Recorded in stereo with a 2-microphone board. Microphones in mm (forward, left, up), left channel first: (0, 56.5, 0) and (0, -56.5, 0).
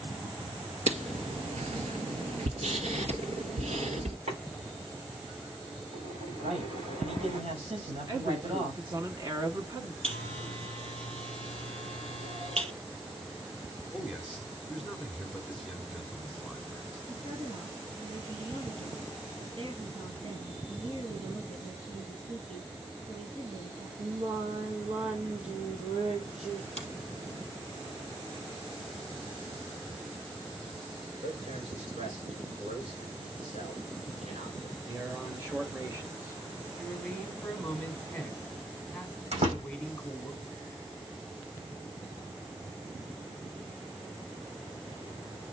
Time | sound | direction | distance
0.9 | writing | 70° right (ahead or behind) | 1.5 m
4.3 | boiling | 85° right | 8.5 m
6.4 | a man speaking | 70° right (ahead or behind) | 5 m
8.1 | a woman speaking | 35° right (ahead or behind) | 1.7 m
10.0 | a buzzer | 60° right (ahead or behind) | 4.5 m
13.9 | a man speaking | 5° right (ahead or behind) | 1.3 m
17.1 | a woman speaking | 55° right (ahead or behind) | 3 m
24.0 | singing | 80° right | 1.8 m
26.8 | a finger snap | 65° right (ahead or behind) | 3.5 m
31.2 | a man speaking | 80° right | 7.5 m
34.9 | a man speaking | 20° right (ahead or behind) | 2.5 m
36.8 | a man speaking | 15° left (ahead or behind) | 1.2 m
39.3 | a door slam | 70° right (ahead or behind) | 4.5 m